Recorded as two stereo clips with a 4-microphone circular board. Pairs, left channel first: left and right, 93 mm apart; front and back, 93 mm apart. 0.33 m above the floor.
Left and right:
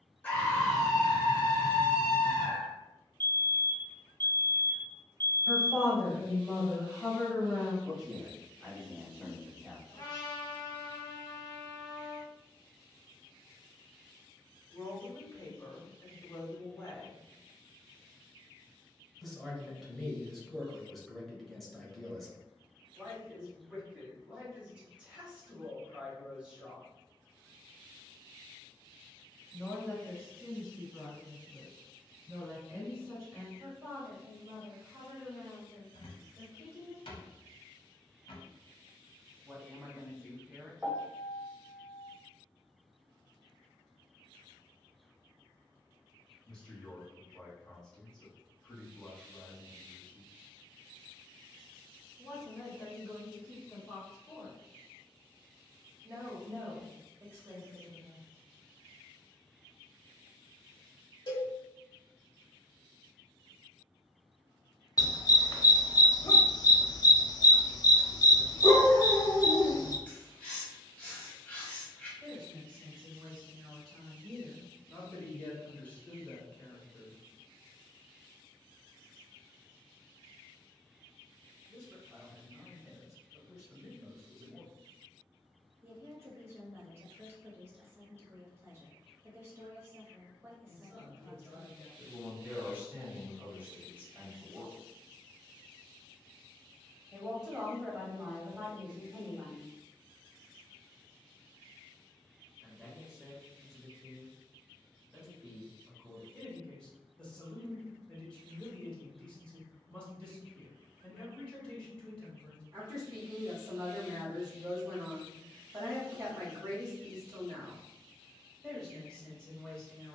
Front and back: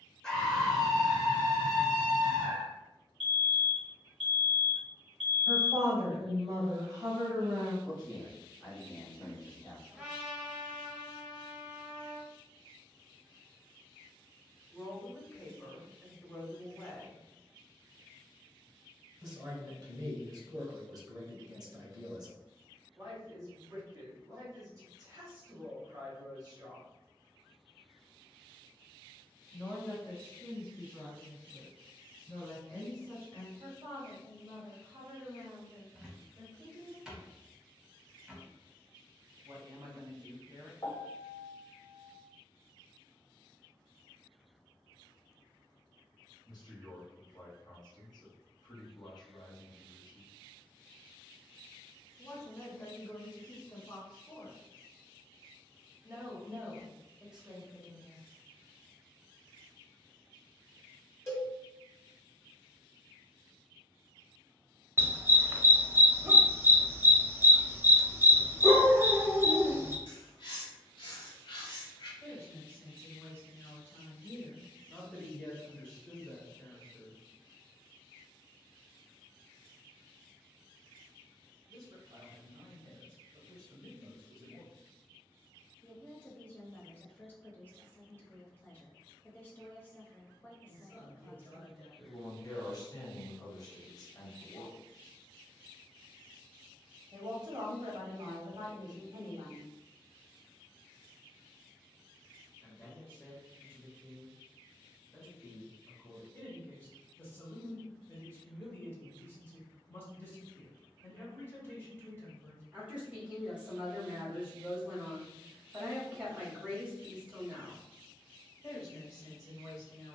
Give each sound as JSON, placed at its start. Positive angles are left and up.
{"t": 0.2, "sound": "a scream", "azimuth_deg": 60, "distance_m": 0.9}
{"t": 3.2, "sound": "a fire alarm", "azimuth_deg": 75, "distance_m": 1.8}
{"t": 5.5, "sound": "a woman speaking", "azimuth_deg": 180, "distance_m": 1.1}
{"t": 7.8, "sound": "a man speaking", "azimuth_deg": -5, "distance_m": 1.2}
{"t": 9.9, "sound": "a trumpet", "azimuth_deg": 105, "distance_m": 0.9}
{"t": 14.7, "sound": "a woman speaking", "azimuth_deg": 55, "distance_m": 1.0}
{"t": 19.2, "sound": "a man speaking", "azimuth_deg": 175, "distance_m": 1.2}
{"t": 23.0, "sound": "a woman speaking", "azimuth_deg": -160, "distance_m": 1.7}
{"t": 29.5, "sound": "a woman speaking", "azimuth_deg": -50, "distance_m": 1.8}
{"t": 33.6, "sound": "a woman speaking", "azimuth_deg": -155, "distance_m": 1.2}
{"t": 35.9, "sound": "a cupboard door", "azimuth_deg": 95, "distance_m": 0.7}
{"t": 39.5, "sound": "a woman speaking", "azimuth_deg": -160, "distance_m": 1.4}
{"t": 40.8, "sound": "a piano", "azimuth_deg": -25, "distance_m": 0.5}
{"t": 46.5, "sound": "a man speaking", "azimuth_deg": 10, "distance_m": 1.3}
{"t": 52.2, "sound": "a woman speaking", "azimuth_deg": -15, "distance_m": 1.5}
{"t": 56.0, "sound": "a woman speaking", "azimuth_deg": -110, "distance_m": 1.1}
{"t": 61.3, "sound": "a cowbell", "azimuth_deg": 60, "distance_m": 1.1}
{"t": 65.0, "sound": "a dog barking", "azimuth_deg": 120, "distance_m": 0.5}
{"t": 70.1, "sound": "a bird", "azimuth_deg": 15, "distance_m": 0.8}
{"t": 72.2, "sound": "a woman speaking", "azimuth_deg": -75, "distance_m": 1.4}
{"t": 74.9, "sound": "a man speaking", "azimuth_deg": 55, "distance_m": 0.8}
{"t": 81.7, "sound": "a man speaking", "azimuth_deg": -170, "distance_m": 1.2}
{"t": 85.8, "sound": "a woman speaking", "azimuth_deg": -50, "distance_m": 0.9}
{"t": 90.6, "sound": "a man speaking", "azimuth_deg": 5, "distance_m": 2.0}
{"t": 92.0, "sound": "a man speaking", "azimuth_deg": -25, "distance_m": 1.2}
{"t": 97.1, "sound": "a woman speaking", "azimuth_deg": -170, "distance_m": 1.2}
{"t": 102.6, "sound": "a man speaking", "azimuth_deg": -20, "distance_m": 0.9}
{"t": 106.3, "sound": "a man speaking", "azimuth_deg": 25, "distance_m": 0.9}
{"t": 112.7, "sound": "a woman speaking", "azimuth_deg": -105, "distance_m": 1.3}
{"t": 118.6, "sound": "a woman speaking", "azimuth_deg": 15, "distance_m": 1.5}